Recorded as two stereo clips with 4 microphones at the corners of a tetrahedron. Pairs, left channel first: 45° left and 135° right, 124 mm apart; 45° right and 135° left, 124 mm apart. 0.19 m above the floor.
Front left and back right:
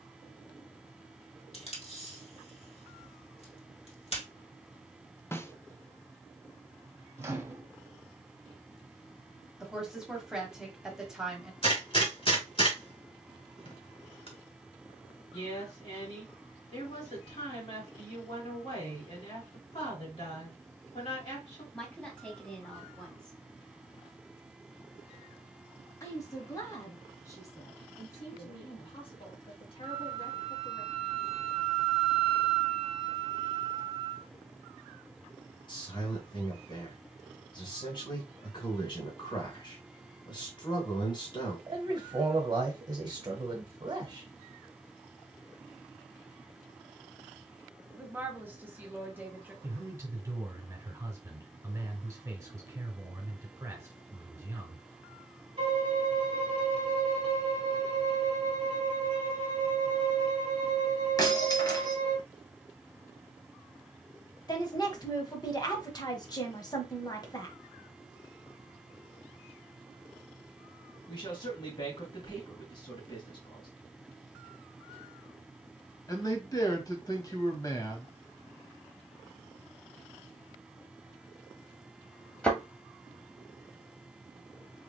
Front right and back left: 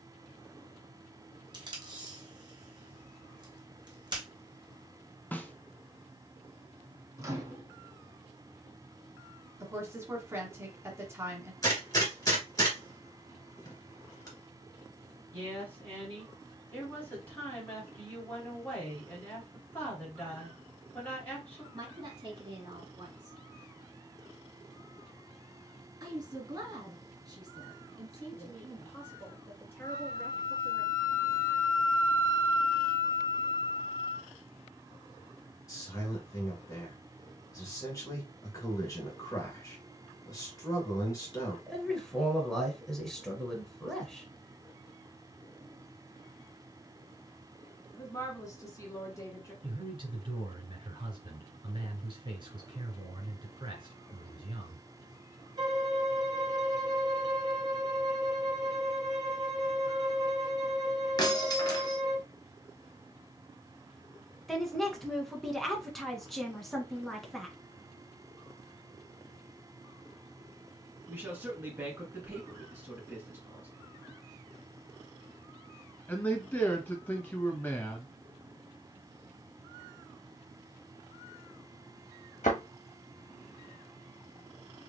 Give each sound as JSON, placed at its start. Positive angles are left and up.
{"t": 1.5, "sound": "tape being pulled", "azimuth_deg": 80, "distance_m": 1.8}
{"t": 5.3, "sound": "a snare drum", "azimuth_deg": 5, "distance_m": 0.6}
{"t": 7.2, "sound": "a microwave", "azimuth_deg": 175, "distance_m": 0.9}
{"t": 9.6, "sound": "a woman speaking", "azimuth_deg": 150, "distance_m": 1.5}
{"t": 11.6, "sound": "a gunshot", "azimuth_deg": 10, "distance_m": 2.5}
{"t": 15.3, "sound": "a woman speaking", "azimuth_deg": 25, "distance_m": 2.5}
{"t": 21.7, "sound": "a woman speaking", "azimuth_deg": 125, "distance_m": 1.9}
{"t": 26.0, "sound": "a woman speaking", "azimuth_deg": 95, "distance_m": 1.7}
{"t": 28.0, "sound": "a woman speaking", "azimuth_deg": 20, "distance_m": 1.9}
{"t": 29.8, "sound": "a flute", "azimuth_deg": -45, "distance_m": 1.7}
{"t": 35.7, "sound": "a man speaking", "azimuth_deg": 5, "distance_m": 2.0}
{"t": 41.7, "sound": "a man speaking", "azimuth_deg": -125, "distance_m": 1.2}
{"t": 47.9, "sound": "a woman speaking", "azimuth_deg": -75, "distance_m": 1.3}
{"t": 49.6, "sound": "a man speaking", "azimuth_deg": 165, "distance_m": 2.0}
{"t": 55.6, "sound": "a violin", "azimuth_deg": -175, "distance_m": 1.0}
{"t": 61.2, "sound": "breaking glass", "azimuth_deg": -5, "distance_m": 1.0}
{"t": 64.5, "sound": "a woman speaking", "azimuth_deg": 40, "distance_m": 1.2}
{"t": 71.1, "sound": "a man speaking", "azimuth_deg": 70, "distance_m": 2.0}
{"t": 76.1, "sound": "a man speaking", "azimuth_deg": 15, "distance_m": 1.3}
{"t": 82.4, "sound": "a thud", "azimuth_deg": -35, "distance_m": 1.3}